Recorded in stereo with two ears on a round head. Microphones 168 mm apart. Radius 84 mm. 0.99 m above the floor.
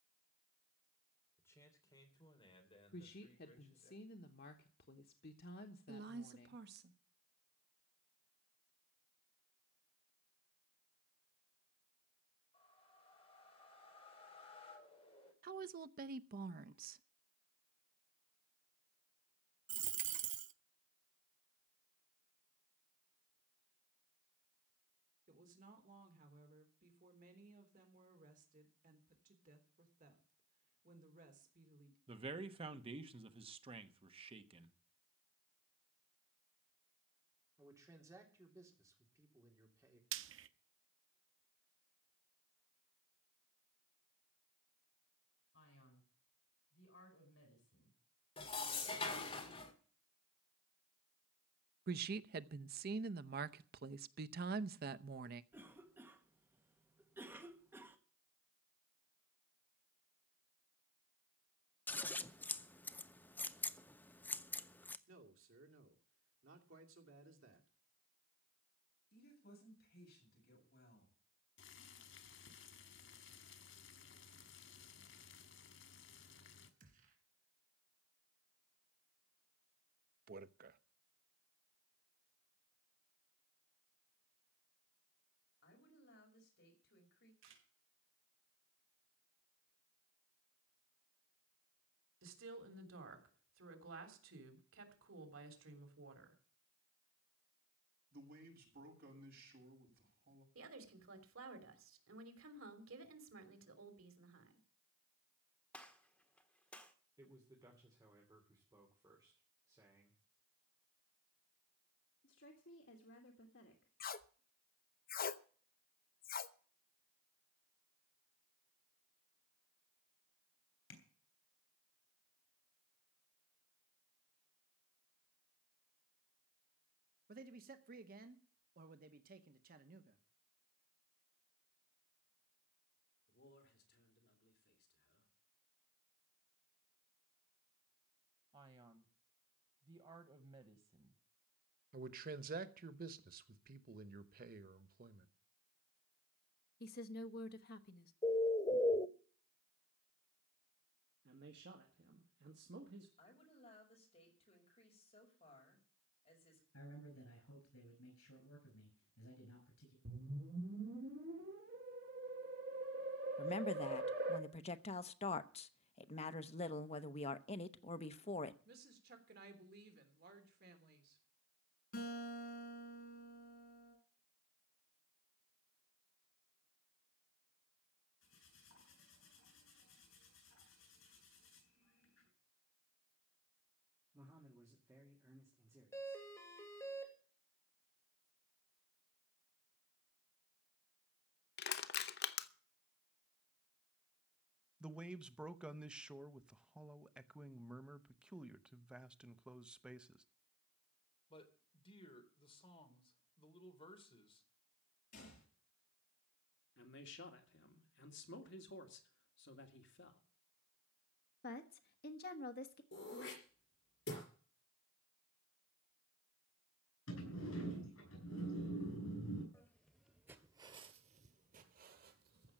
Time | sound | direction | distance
1.4 | a man speaking | 15° left (ahead or behind) | 3.5 m
2.9 | a woman speaking | 55° left (ahead or behind) | 1.1 m
5.9 | a woman speaking | 60° right (ahead or behind) | 1.6 m
12.5 | a whoosh | 30° left (ahead or behind) | 4 m
15.4 | a woman speaking | 50° right (ahead or behind) | 0.7 m
19.7 | a dropped coin | 40° right (ahead or behind) | 0.6 m
25.3 | a woman speaking | 45° right (ahead or behind) | 3.5 m
32.1 | a man speaking | 30° right (ahead or behind) | 1.2 m
37.6 | a man speaking | 15° right (ahead or behind) | 3.5 m
40.1 | frying | 75° right (ahead or behind) | 0.8 m
45.5 | a man speaking | 70° left (ahead or behind) | 8.5 m
48.4 | dishes clattering | 30° left (ahead or behind) | 1.9 m
51.9 | a woman speaking | 55° right (ahead or behind) | 0.7 m
55.5 | a cough | 10° right (ahead or behind) | 1.4 m
61.9 | scissors | 10° left (ahead or behind) | 0.5 m
65.1 | a man speaking | 80° right | 2.5 m
69.1 | a woman speaking | 55° left (ahead or behind) | 7.5 m
71.6 | boiling | 70° left (ahead or behind) | 1.5 m
76.8 | a gunshot | 45° right (ahead or behind) | 2.5 m
80.3 | a man speaking | 50° right (ahead or behind) | 0.7 m
85.6 | a woman speaking | 65° left (ahead or behind) | 4 m
87.4 | a camera shutter | 75° right (ahead or behind) | 5 m
92.2 | a woman speaking | 80° right | 3.5 m
98.1 | a man speaking | 55° right (ahead or behind) | 7 m
100.5 | a woman speaking | 80° right | 3 m
105.7 | a gunshot | 5° left (ahead or behind) | 1.6 m
107.2 | a man speaking | 20° right (ahead or behind) | 3 m
112.2 | a woman speaking | 70° left (ahead or behind) | 1.9 m
114.0 | tape being pulled | 50° left (ahead or behind) | 0.8 m
120.9 | tapping | 70° left (ahead or behind) | 3.5 m
127.3 | a man speaking | 50° right (ahead or behind) | 1.2 m
133.3 | a man speaking | 60° left (ahead or behind) | 4 m
138.5 | a man speaking | 30° right (ahead or behind) | 1.1 m
141.9 | a man speaking | 50° right (ahead or behind) | 1.1 m
146.8 | a woman speaking | 55° left (ahead or behind) | 1.2 m
148.2 | a bird | 20° left (ahead or behind) | 0.9 m
151.2 | a man speaking | 60° right (ahead or behind) | 1.5 m
153.2 | a woman speaking | 35° left (ahead or behind) | 6 m
156.7 | a man speaking | 90° left | 5.5 m
160.1 | a whoosh | 55° right (ahead or behind) | 3.5 m
163.4 | a woman speaking | 35° left (ahead or behind) | 0.9 m
168.7 | a woman speaking | 55° right (ahead or behind) | 3 m
171.9 | a guitar | 50° left (ahead or behind) | 9 m
178.2 | cutlery clinking | 80° left | 8 m
184.1 | a man speaking | 15° right (ahead or behind) | 2.5 m
185.9 | a doorbell | 15° left (ahead or behind) | 2.5 m
191.6 | crushing | 60° left (ahead or behind) | 0.8 m
194.8 | a man speaking | 5° right (ahead or behind) | 0.7 m
201.3 | a man speaking | 30° left (ahead or behind) | 3 m
205.1 | a gunshot | 45° left (ahead or behind) | 7 m
206.8 | a man speaking | 65° left (ahead or behind) | 2 m
211.4 | a woman speaking | 55° left (ahead or behind) | 1.4 m
212.9 | throat clearing | 65° left (ahead or behind) | 5 m
217.1 | a sliding door | 85° left | 7 m
219.5 | footsteps | 15° left (ahead or behind) | 1.1 m